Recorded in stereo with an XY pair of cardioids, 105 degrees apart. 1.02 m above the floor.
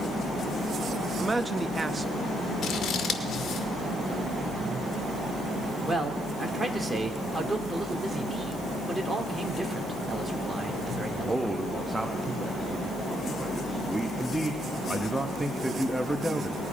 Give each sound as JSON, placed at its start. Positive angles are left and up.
{"t": 1.2, "sound": "a man speaking", "azimuth_deg": -20, "distance_m": 1.0}
{"t": 2.6, "sound": "scissors", "azimuth_deg": 55, "distance_m": 2.0}
{"t": 5.9, "sound": "a man speaking", "azimuth_deg": -15, "distance_m": 2.5}
{"t": 11.1, "sound": "a man speaking", "azimuth_deg": -15, "distance_m": 1.4}
{"t": 14.2, "sound": "a man speaking", "azimuth_deg": -10, "distance_m": 1.2}